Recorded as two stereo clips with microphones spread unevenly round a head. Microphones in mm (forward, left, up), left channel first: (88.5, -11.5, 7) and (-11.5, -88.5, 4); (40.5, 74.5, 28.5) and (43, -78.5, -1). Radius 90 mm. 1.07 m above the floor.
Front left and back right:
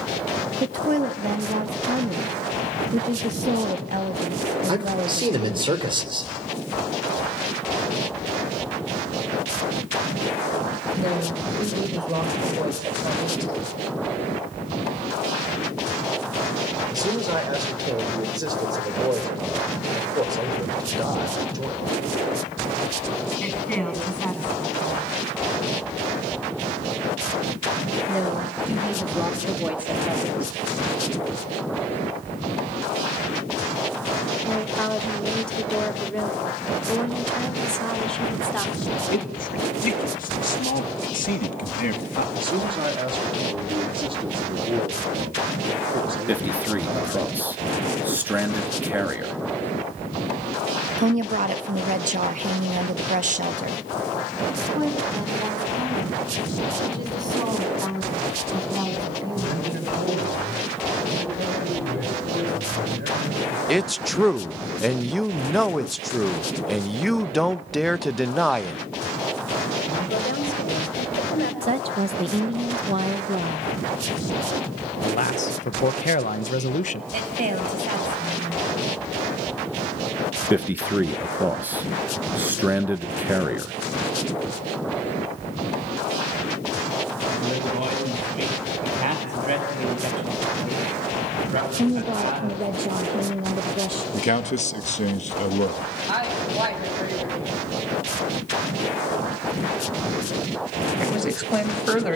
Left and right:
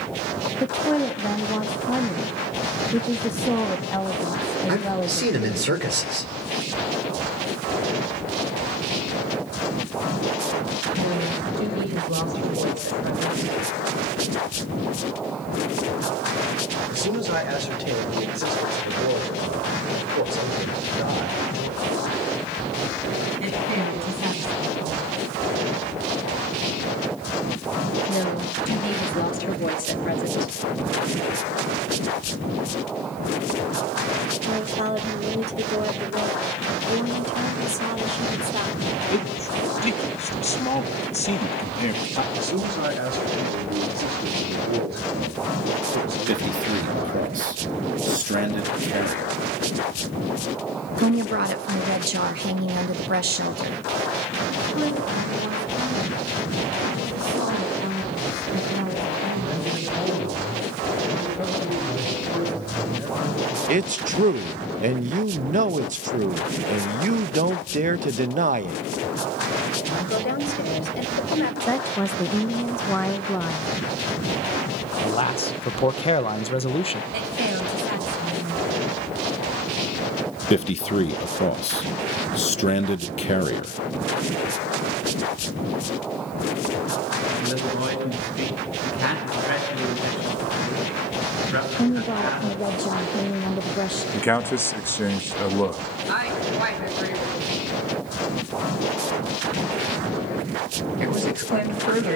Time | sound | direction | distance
0.6 | a woman speaking | 170° left | 1.7 m
4.7 | a man speaking | 90° right | 4 m
11.0 | a woman speaking | 85° right | 3.5 m
16.9 | a man speaking | 85° right | 5 m
23.4 | a woman speaking | 45° right | 9 m
28.1 | a woman speaking | 135° left | 2.5 m
34.5 | a woman speaking | 45° right | 3.5 m
39.1 | a man speaking | 40° left | 2.5 m
42.3 | a man speaking | 95° right | 3 m
46.3 | a man speaking | 70° right | 2.5 m
51.0 | a woman speaking | 120° right | 1.2 m
54.5 | a woman speaking | 85° right | 9.5 m
59.4 | a man speaking | 165° right | 9 m
63.7 | a man speaking | 55° right | 0.7 m
69.8 | a woman speaking | 75° left | 3.5 m
71.6 | a woman speaking | 170° left | 0.7 m
75.0 | a man speaking | 35° left | 0.8 m
77.1 | a woman speaking | 130° right | 6 m
80.5 | a man speaking | 145° left | 0.6 m
87.3 | a man speaking | 115° right | 6 m
91.8 | a woman speaking | 160° left | 1.0 m
94.1 | a man speaking | 10° left | 1.4 m
96.1 | a woman speaking | 85° right | 6 m
101.0 | a woman speaking | 55° right | 4.5 m